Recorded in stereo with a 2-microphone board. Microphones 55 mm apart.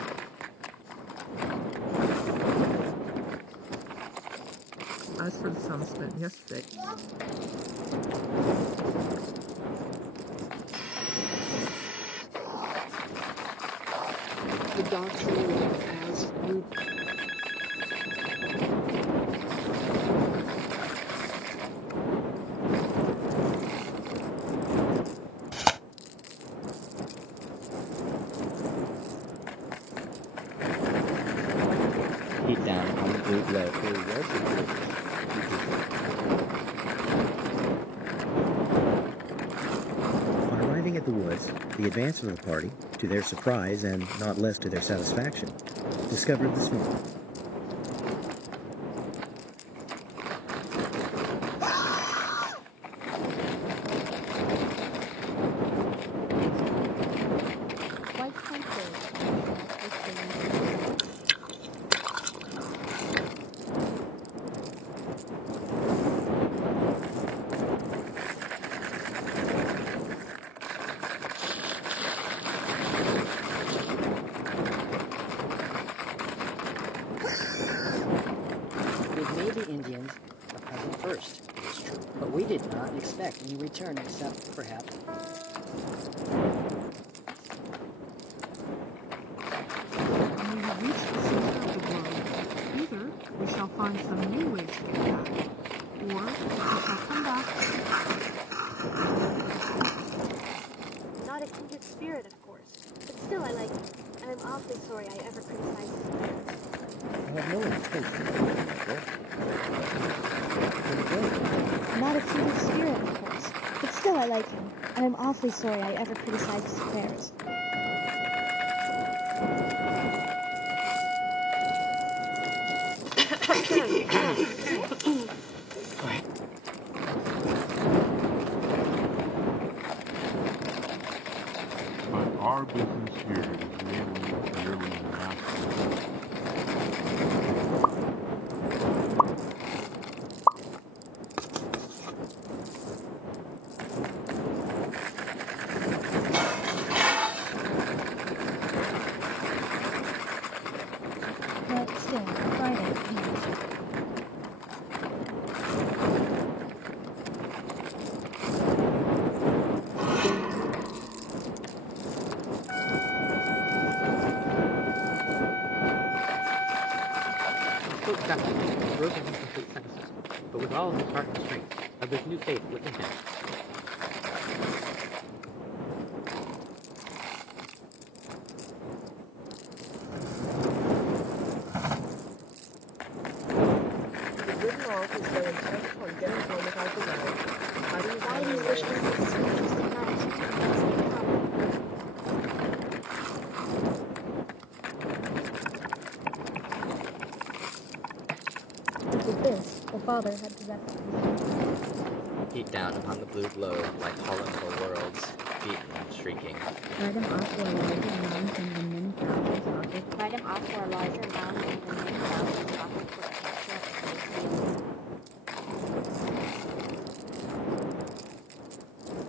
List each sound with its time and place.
5.2 s a woman speaking: 75° right (ahead or behind)
6.7 s a child speaking: 50° right (ahead or behind)
10.7 s sawing: 25° right (ahead or behind)
12.3 s writing: 55° right (ahead or behind)
14.7 s a woman speaking: 20° right (ahead or behind)
16.7 s a phone ringing: 5° right (ahead or behind)
25.5 s tearing paper: 5° right (ahead or behind)
32.5 s a man speaking: 40° right (ahead or behind)
33.8 s a man speaking: 40° right (ahead or behind)
40.5 s a man speaking: 50° left (ahead or behind)
51.6 s a scream: 70° left (ahead or behind)
58.2 s a woman speaking: 75° right (ahead or behind)
61.0 s chewing: 25° right (ahead or behind)
71.3 s crumpling: 25° right (ahead or behind)
77.2 s a scream: 80° right
79.2 s a man speaking: 15° right (ahead or behind)
85.1 s a piano: 85° right
90.4 s a woman speaking: 70° right (ahead or behind)
96.6 s scissors: 60° right (ahead or behind)
101.2 s a woman speaking: 30° left (ahead or behind)
107.2 s a man speaking: 75° right (ahead or behind)
111.9 s a woman speaking: 65° left (ahead or behind)
117.5 s a trumpet: 5° left (ahead or behind)
123.1 s throat clearing: 10° left (ahead or behind)
132.1 s a man speaking: 40° right (ahead or behind)
137.8 s a pop: 60° left (ahead or behind)
141.4 s writing: 40° right (ahead or behind)
146.3 s dishes clattering: 30° right (ahead or behind)
151.7 s a woman speaking: 50° left (ahead or behind)
160.0 s dishes clattering: 25° right (ahead or behind)
162.7 s a trumpet: 60° left (ahead or behind)
167.9 s a man speaking: 35° right (ahead or behind)
180.0 s a drawer: 75° right (ahead or behind)
184.5 s a woman speaking: 10° left (ahead or behind)
188.2 s a woman speaking: 15° left (ahead or behind)
195.7 s typing on a keyboard: 25° left (ahead or behind)
199.1 s a woman speaking: 60° left (ahead or behind)
202.5 s a man speaking: 20° left (ahead or behind)
207.0 s a woman speaking: 70° left (ahead or behind)
210.2 s a woman speaking: 45° right (ahead or behind)